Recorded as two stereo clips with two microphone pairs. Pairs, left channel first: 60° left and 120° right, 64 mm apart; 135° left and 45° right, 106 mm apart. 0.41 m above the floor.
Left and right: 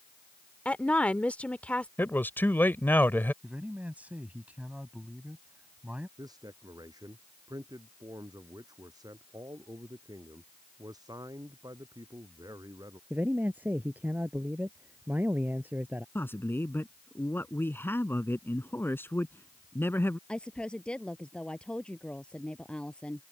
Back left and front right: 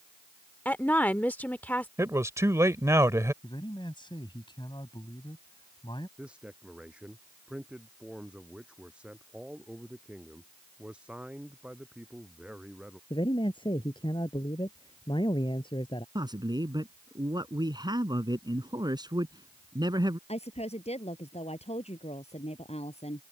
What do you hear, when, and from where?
0.7 s a woman speaking: 85° left
2.0 s a man speaking: 10° left
3.4 s a man speaking: 170° left
6.2 s a man speaking: 125° right
13.1 s a man speaking: 175° left
16.1 s a man speaking: straight ahead
20.3 s a woman speaking: 130° left